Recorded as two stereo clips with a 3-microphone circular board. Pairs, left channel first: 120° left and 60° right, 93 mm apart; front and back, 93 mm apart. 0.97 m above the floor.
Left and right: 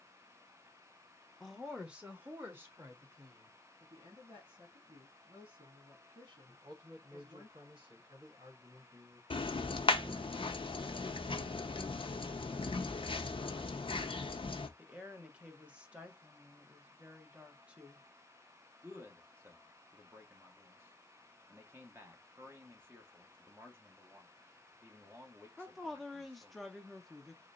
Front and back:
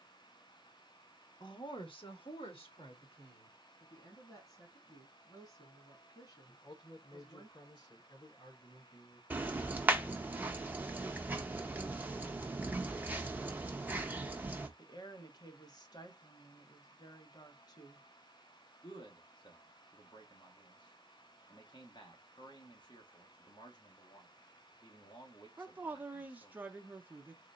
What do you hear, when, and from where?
1.4 s a woman speaking: 35° left, 1.0 m; by 3.6 s straight ahead, 2.5 m
3.8 s a woman speaking: 35° right, 1.9 m
6.5 s a man speaking: 30° right, 1.9 m
9.3 s ticking: 110° left, 0.7 m
14.8 s a woman speaking: 10° left, 0.9 m
18.8 s a man speaking: straight ahead, 1.3 m
25.6 s a woman speaking: 150° right, 0.8 m